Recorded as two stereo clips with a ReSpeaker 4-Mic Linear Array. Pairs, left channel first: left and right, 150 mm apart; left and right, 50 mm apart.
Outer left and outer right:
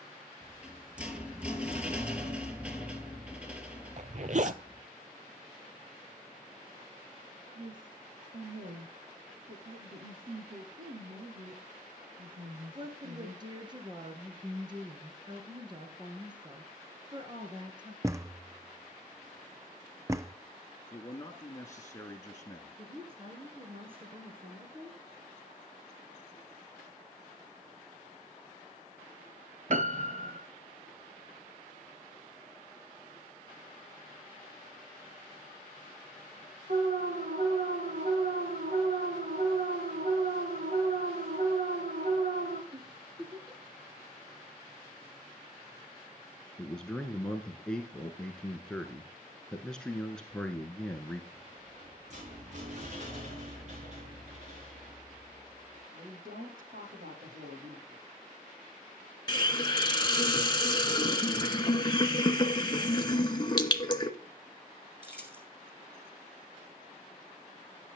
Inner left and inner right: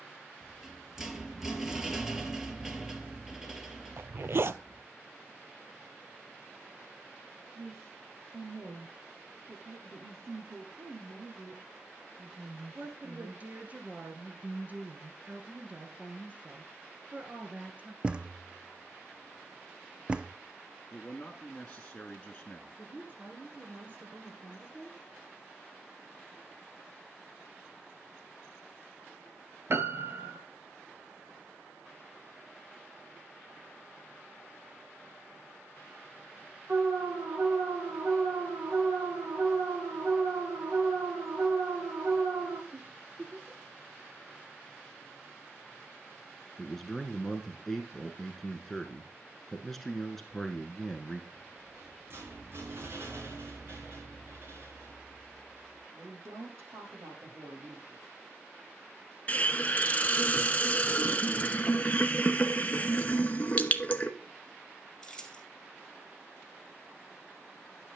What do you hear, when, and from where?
0.4 s a rattle: 10° right (ahead or behind), 1.5 m
4.0 s a zipper: 60° right (ahead or behind), 0.5 m
7.5 s a woman speaking: 65° right (ahead or behind), 2.5 m
12.8 s a woman speaking: 30° right (ahead or behind), 2 m
18.0 s a thud: 20° right (ahead or behind), 0.6 m
20.9 s a man speaking: 20° left (ahead or behind), 1.2 m
22.8 s a woman speaking: 40° right (ahead or behind), 2 m
29.7 s a piano: 55° right (ahead or behind), 0.9 m
36.7 s an alarm: 80° right, 3.5 m
42.7 s a giggle: 30° right (ahead or behind), 1.8 m
46.6 s a man speaking: 5° left (ahead or behind), 1.3 m
51.3 s a rattle: 50° right (ahead or behind), 6 m
55.9 s a woman speaking: 55° right (ahead or behind), 4.5 m
59.3 s a hiss: 30° left (ahead or behind), 1.0 m
65.0 s keys jangling: 10° left (ahead or behind), 2.5 m